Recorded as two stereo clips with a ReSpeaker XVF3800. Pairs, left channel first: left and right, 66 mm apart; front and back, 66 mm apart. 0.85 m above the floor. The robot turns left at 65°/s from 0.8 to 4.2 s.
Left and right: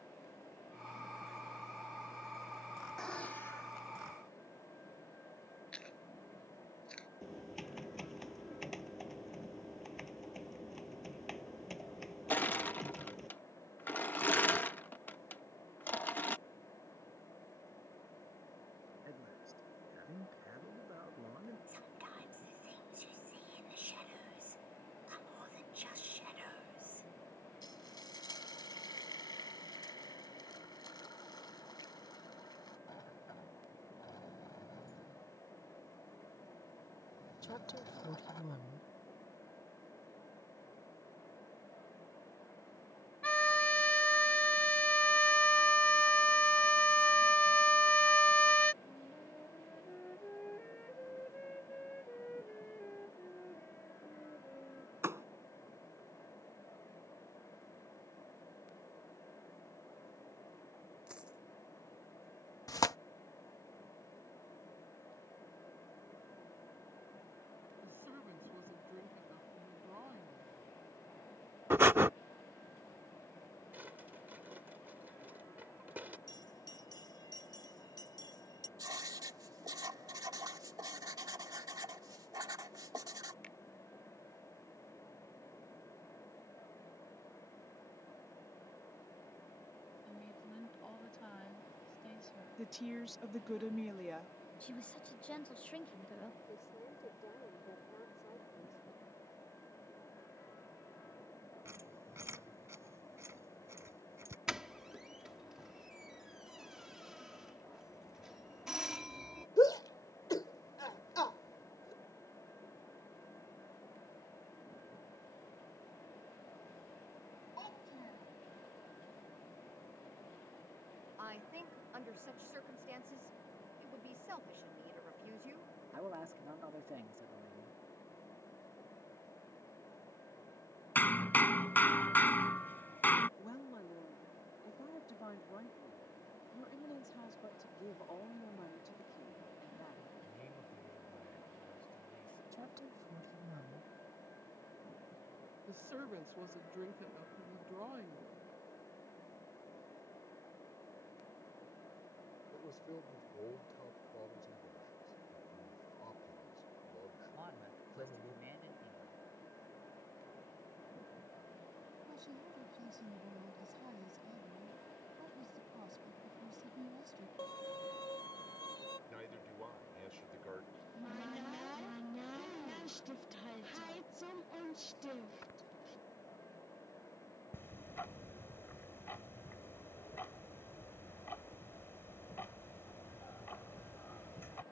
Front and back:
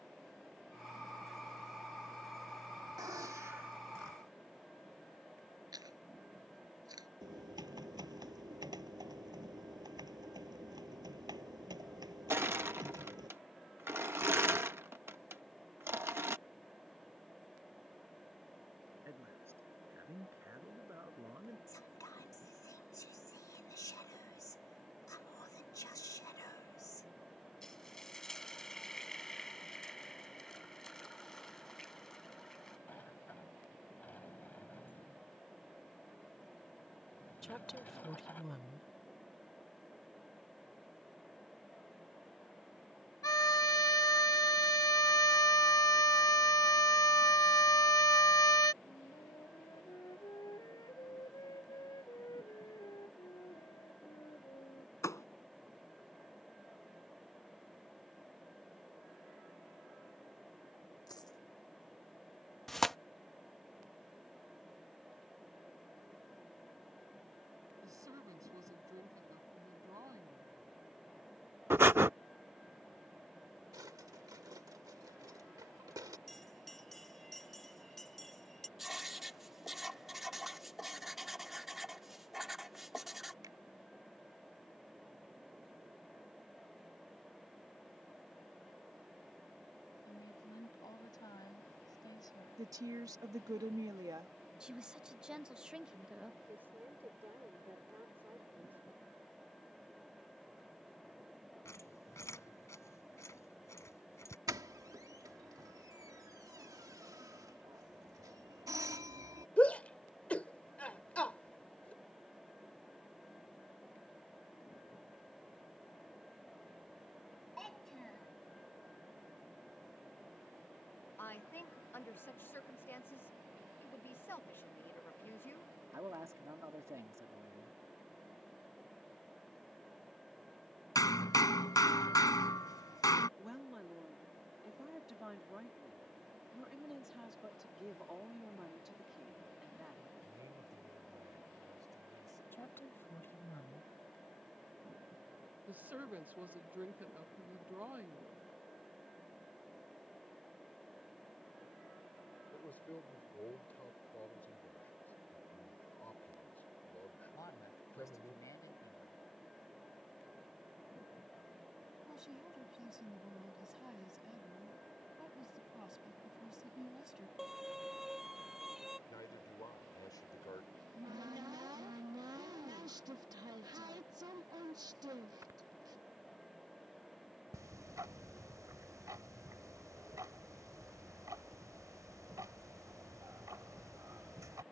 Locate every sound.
3.0 s a gunshot: 170° left; by 3.8 s 120° left
5.7 s chewing: 165° left
7.2 s typing on a keyboard: 175° left
12.3 s crushing: 140° left
19.1 s a man speaking: 130° right
21.7 s whispering: 25° right
27.6 s frying: 85° left
32.9 s a sliding door: 65° left
37.4 s a woman speaking: 90° left
43.2 s a violin: 20° left
48.8 s a flute: 20° left
55.0 s a thud: 40° right
61.1 s a dropped coin: 15° right
62.7 s tearing paper: 85° left
67.8 s a woman speaking: 150° right
71.7 s breathing: 135° right
73.7 s a drawer: 155° right
76.3 s a bell: 85° left
78.8 s writing: 95° right
83.4 s a finger snap: 165° left
90.0 s a woman speaking: 10° left
92.6 s a woman speaking: straight behind
94.6 s a woman speaking: 120° left
96.5 s a woman speaking: 125° left
101.7 s a squeak: 45° right
104.5 s a doorbell: 170° right
109.6 s a shout: 70° left
117.6 s a child speaking: 85° left
121.2 s a woman speaking: 45° right
125.9 s a man speaking: 140° right
130.9 s hammering: 25° left
133.4 s a woman speaking: 95° left
140.2 s a man speaking: 160° left
142.5 s a woman speaking: 55° right
145.7 s a woman speaking: 125° right
152.5 s a man speaking: 65° left
157.3 s a man speaking: 35° right
162.1 s a woman speaking: 100° right
167.4 s a violin: 95° left
169.1 s a man speaking: 15° right
170.7 s a cupboard door: 175° right
175.4 s snoring: 135° left
177.5 s ticking: 145° left